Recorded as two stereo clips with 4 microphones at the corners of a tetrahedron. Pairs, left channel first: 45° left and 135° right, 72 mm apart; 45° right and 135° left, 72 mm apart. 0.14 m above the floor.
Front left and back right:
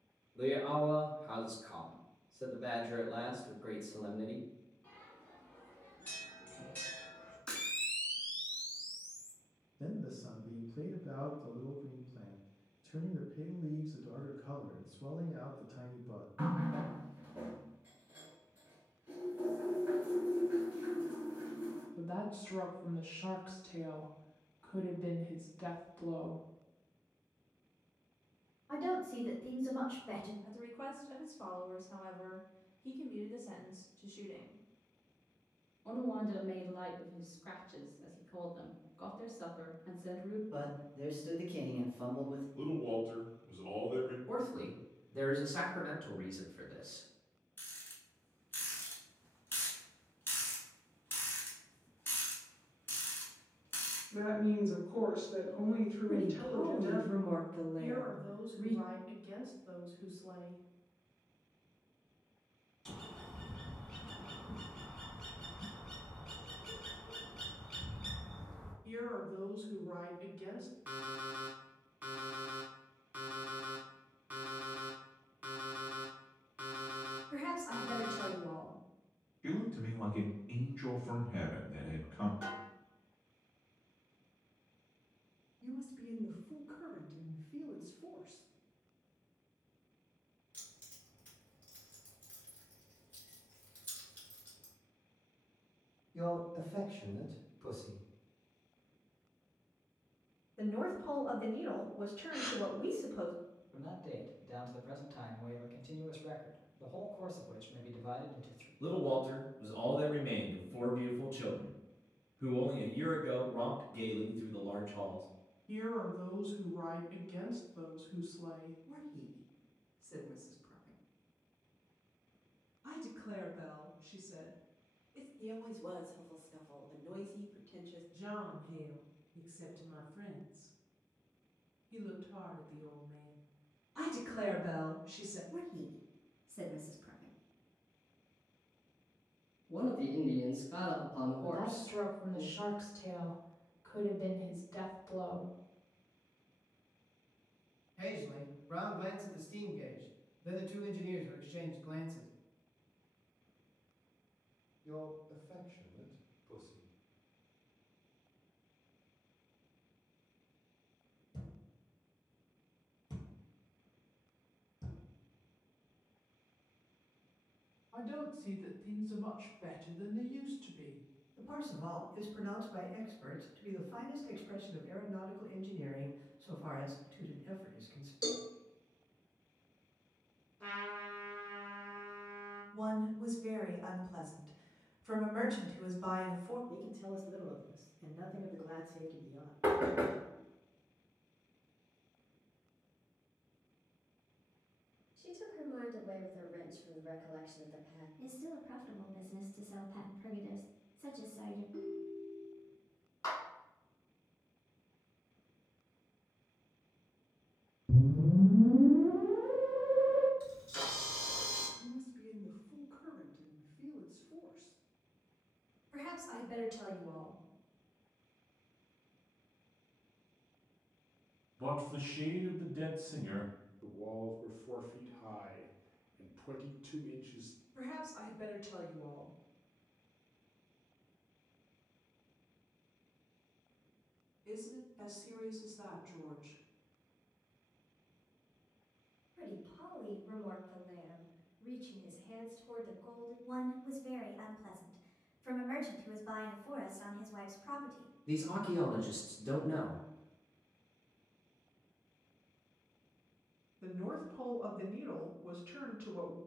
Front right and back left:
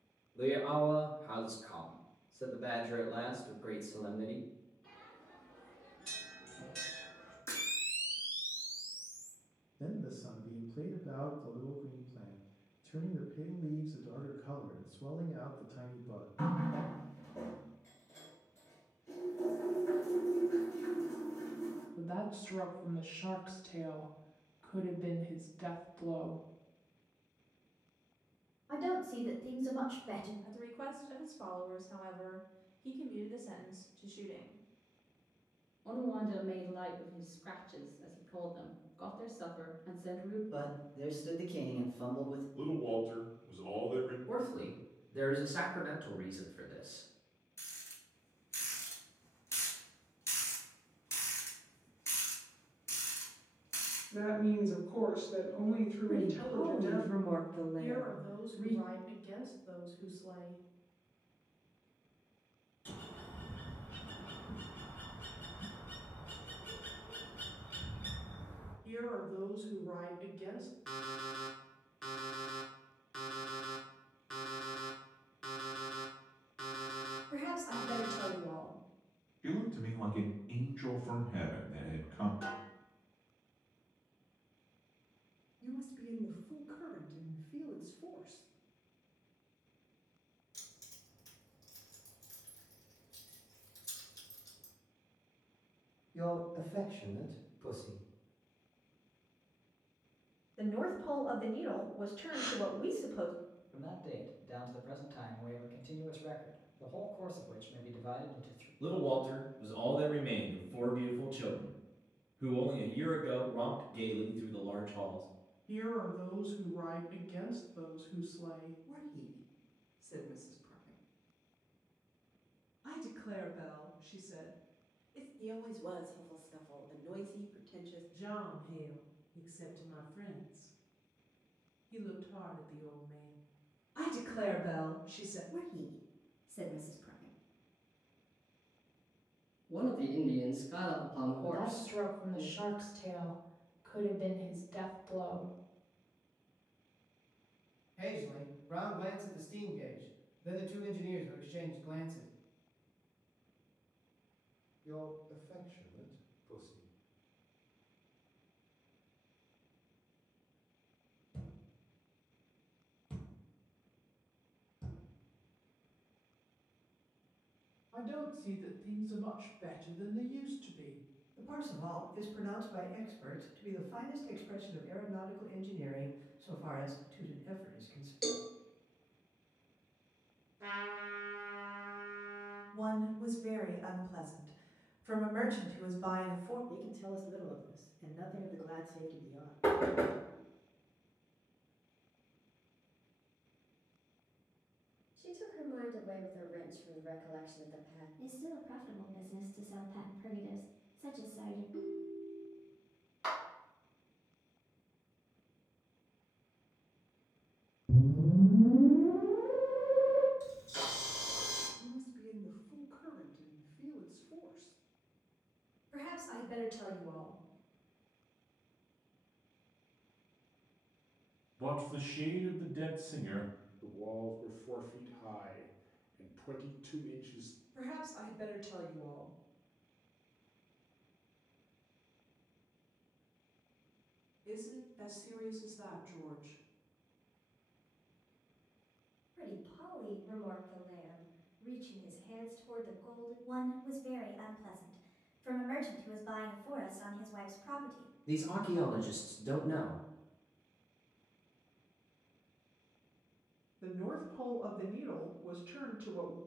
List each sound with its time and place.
0.3 s a man speaking: 30° right, 1.4 m
4.8 s a bell: 30° left, 1.1 m
7.5 s a camera shutter: 30° right, 0.7 m
9.8 s a man speaking: 45° right, 1.7 m
16.4 s a running tap: 80° right, 1.2 m
22.0 s a woman speaking: 10° left, 1.1 m
28.7 s a woman speaking: 95° left, 1.3 m
30.4 s a woman speaking: 45° left, 1.2 m
35.9 s a woman speaking: 20° left, 1.4 m
40.5 s a man speaking: 115° right, 1.1 m
42.5 s a man speaking: 75° left, 1.5 m
44.3 s a man speaking: 100° left, 1.1 m
47.6 s a rattle: 10° right, 0.8 m
54.1 s a woman speaking: 10° right, 1.5 m
56.1 s a woman speaking: 10° left, 1.3 m
57.8 s a woman speaking: 85° right, 1.3 m
62.9 s a bird: 30° right, 0.6 m
68.8 s a woman speaking: 90° left, 1.6 m
70.9 s an alarm clock: 120° right, 0.5 m
77.3 s a woman speaking: 100° left, 1.3 m
79.4 s a man speaking: 5° left, 1.2 m
82.4 s a snare drum: 90° right, 1.5 m
85.6 s a woman speaking: 75° right, 1.6 m
90.5 s keys jangling: 25° right, 1.6 m
96.1 s a man speaking: 40° right, 1.4 m
100.6 s a woman speaking: 15° left, 1.5 m
102.3 s a gasp: 45° right, 0.8 m
103.7 s a man speaking: 30° right, 1.3 m
108.8 s a man speaking: 70° left, 1.6 m
115.7 s a woman speaking: 15° right, 1.1 m
118.9 s a woman speaking: 25° right, 1.4 m
122.8 s a woman speaking: 145° right, 1.3 m
125.4 s a woman speaking: 50° left, 1.3 m
128.1 s a woman speaking: 90° right, 1.5 m
133.9 s a woman speaking: 50° right, 1.4 m
135.5 s a woman speaking: 100° right, 1.6 m
139.7 s a man speaking: 40° left, 1.1 m
141.4 s a woman speaking: 55° left, 1.5 m
148.0 s a man speaking: 5° left, 1.9 m
154.8 s a man speaking: 20° right, 1.6 m
161.3 s a thud: 35° left, 0.9 m
167.9 s a woman speaking: 105° left, 1.6 m
171.4 s a man speaking: 95° left, 1.7 m
178.2 s a cowbell: 45° left, 0.8 m
180.6 s a trumpet: 105° left, 0.9 m
182.7 s a woman speaking: 140° left, 1.1 m
186.7 s a man speaking: 95° right, 1.8 m
189.6 s knocking: 75° right, 1.1 m
195.2 s a woman speaking: 165° left, 1.1 m
198.2 s a woman speaking: 80° left, 1.8 m
201.7 s a ringtone: 10° right, 0.9 m
203.2 s a clap: 55° left, 1.2 m
207.9 s a whoosh: 55° right, 0.6 m
210.4 s a camera shutter: 15° right, 1.3 m
211.8 s a woman speaking: 65° left, 1.6 m
215.9 s a woman speaking: 65° right, 1.7 m
221.6 s a man speaking: 175° left, 1.2 m
223.8 s a man speaking: 85° right, 1.7 m
227.7 s a woman speaking: 60° left, 1.8 m
234.4 s a woman speaking: 145° left, 1.2 m
239.4 s a woman speaking: 5° right, 1.6 m
243.4 s a woman speaking: 30° left, 1.5 m
248.3 s a man speaking: 40° right, 1.2 m
253.8 s a woman speaking: 175° left, 1.2 m